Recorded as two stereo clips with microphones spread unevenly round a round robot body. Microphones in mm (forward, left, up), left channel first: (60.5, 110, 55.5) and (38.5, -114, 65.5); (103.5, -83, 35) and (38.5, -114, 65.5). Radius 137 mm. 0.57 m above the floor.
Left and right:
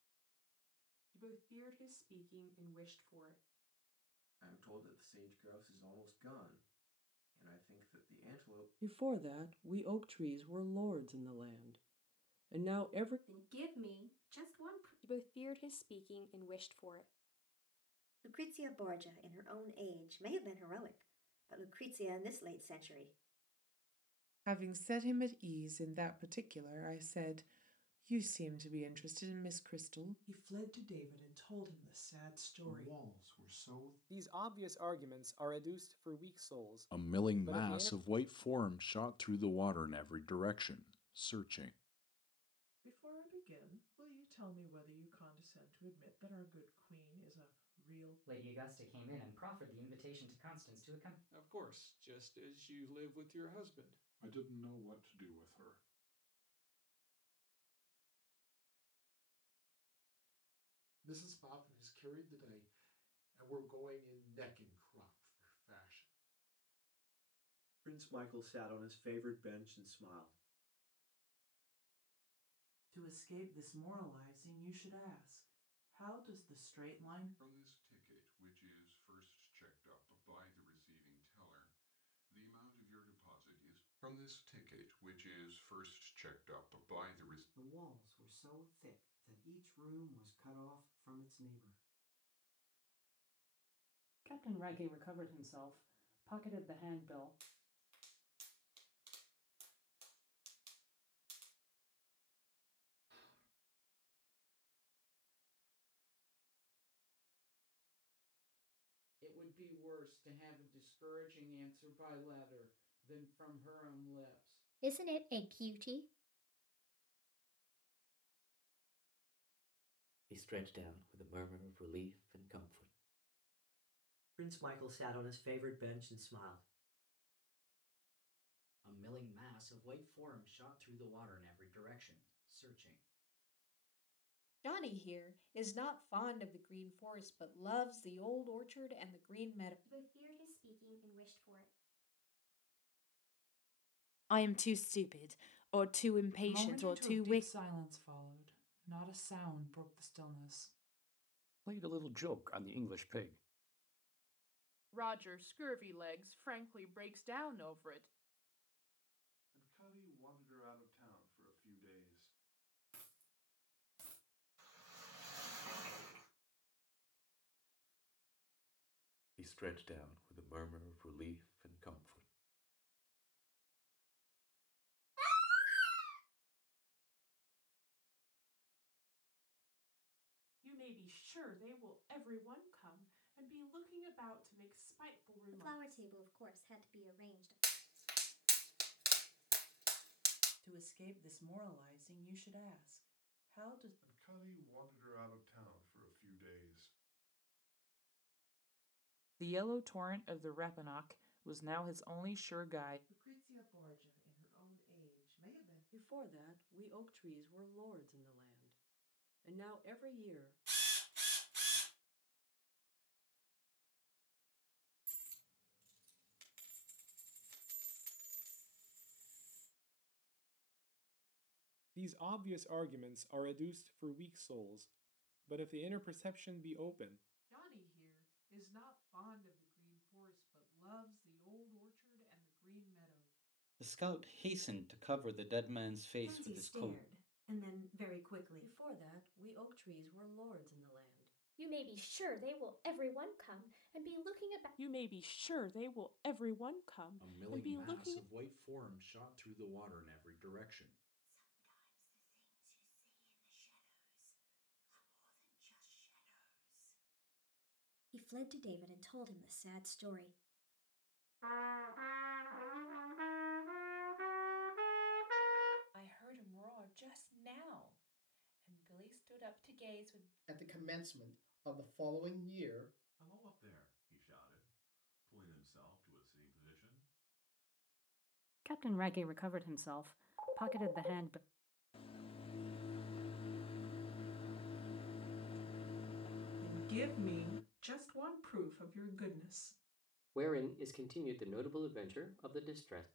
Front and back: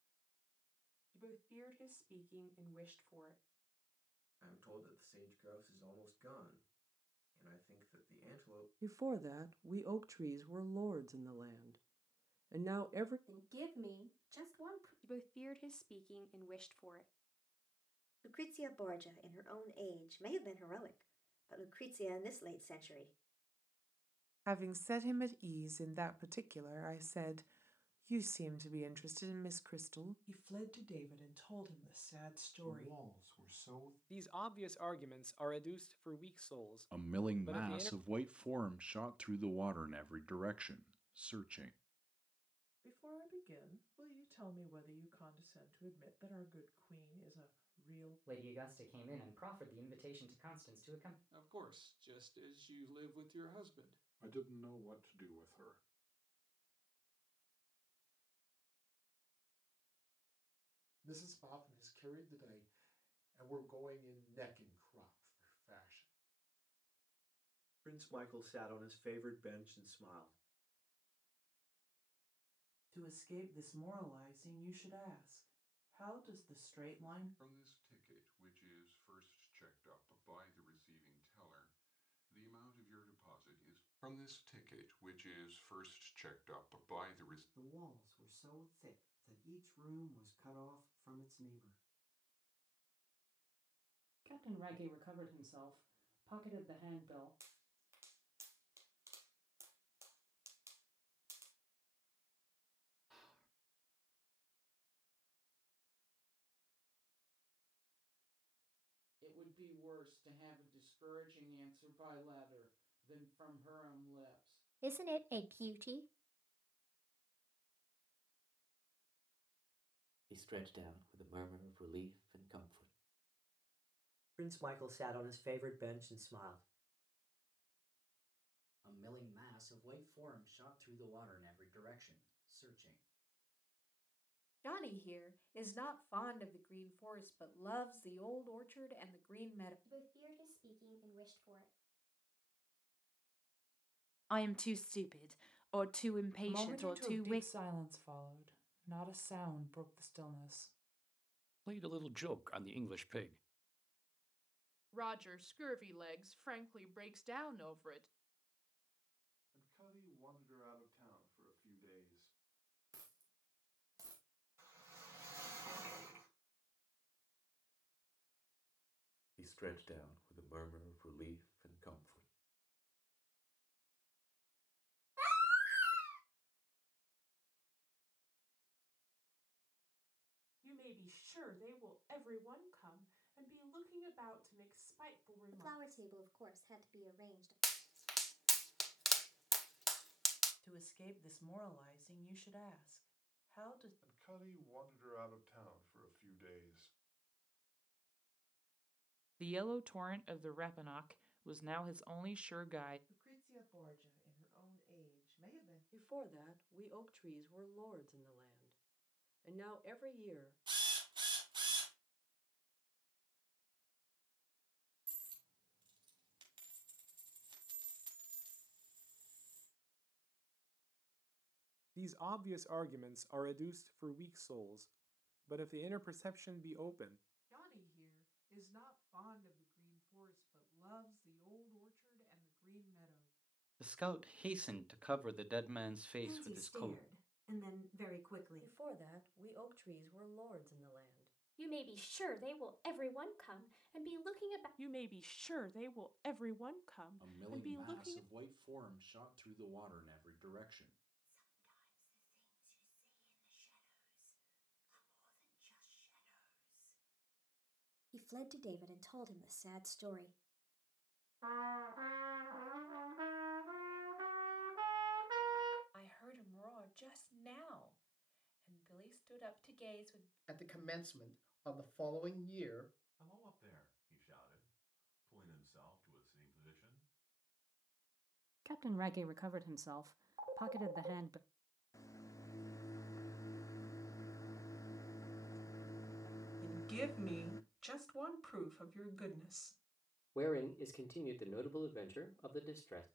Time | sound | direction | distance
1.1 | a woman speaking | 80° right | 4.5 m
4.4 | a man speaking | 90° right | 7.5 m
8.8 | a woman speaking | 120° right | 0.7 m
13.3 | a woman speaking | 105° right | 5.5 m
15.0 | a woman speaking | 45° left | 1.0 m
18.2 | a woman speaking | 40° right | 2 m
24.5 | a woman speaking | 85° right | 0.9 m
30.3 | a woman speaking | 80° right | 4 m
32.6 | a man speaking | 90° right | 5.5 m
34.1 | a man speaking | 25° right | 0.9 m
36.9 | a man speaking | 100° left | 0.6 m
42.8 | a woman speaking | 90° right | 7.5 m
48.3 | a man speaking | 80° right | 3 m
51.3 | a man speaking | 150° right | 1.7 m
54.2 | a man speaking | 95° right | 8 m
61.0 | a man speaking | 95° right | 4.5 m
67.8 | a man speaking | 80° right | 7.5 m
72.9 | a woman speaking | 90° right | 4 m
77.4 | a man speaking | 75° right | 7 m
84.0 | a man speaking | 55° right | 4 m
87.5 | a man speaking | 100° right | 5 m
94.2 | a woman speaking | 175° right | 1.6 m
97.4 | a pop | 105° right | 3 m
103.1 | whispering | 60° right | 2.5 m
109.2 | a woman speaking | 150° right | 2 m
114.8 | a woman speaking | 80° right | 1.3 m
120.3 | a man speaking | 145° right | 2 m
124.4 | a man speaking | 95° right | 2.5 m
128.8 | a man speaking | 110° right | 6 m
134.6 | a woman speaking | 35° left | 1.5 m
139.8 | a woman speaking | 120° right | 3.5 m
144.3 | a woman speaking | 55° left | 0.7 m
146.5 | a woman speaking | 85° right | 2.5 m
151.7 | a man speaking | 25° right | 0.8 m
154.9 | a woman speaking | 20° right | 1.2 m
159.5 | a man speaking | 110° right | 5.5 m
162.9 | a dropped coin | 120° right | 3.5 m
164.6 | a whoosh | 95° right | 6.5 m
169.4 | a man speaking | straight ahead | 1.8 m
175.2 | a baby crying | 95° right | 6.5 m
180.6 | a woman speaking | 100° right | 5.5 m
185.5 | a woman speaking | 105° right | 2.5 m
187.6 | a pop | 50° right | 1.9 m
190.6 | a woman speaking | 45° right | 3 m
194.0 | a man speaking | 70° right | 4 m
199.4 | a woman speaking | 40° right | 0.7 m
203.1 | a woman speaking | 80° right | 4 m
205.9 | a woman speaking | 65° right | 2.5 m
210.7 | a drill | 145° right | 3.5 m
215.1 | a dropped coin | 150° right | 2.5 m
222.0 | a man speaking | 95° right | 0.6 m
227.5 | a woman speaking | 95° right | 7 m
233.8 | a man speaking | 60° right | 1.2 m
236.2 | a woman speaking | 95° right | 7 m
238.6 | a woman speaking | 90° right | 2.5 m
241.6 | a woman speaking | 50° right | 3 m
244.8 | a woman speaking | 45° left | 0.6 m
247.2 | a man speaking | 140° right | 2 m
251.2 | whispering | 80° right | 7 m
258.1 | a woman speaking | 100° right | 1.7 m
261.4 | a trumpet | 145° right | 1.7 m
265.9 | a woman speaking | 50° right | 3.5 m
270.5 | a man speaking | 40° right | 3.5 m
273.2 | a man speaking | 90° right | 6 m
278.6 | a woman speaking | 170° right | 0.6 m
280.4 | a phone ringing | 165° right | 1.2 m
281.9 | a microwave | 20° left | 0.7 m
286.6 | a woman speaking | 65° right | 7.5 m
290.4 | a man speaking | 20° right | 1.8 m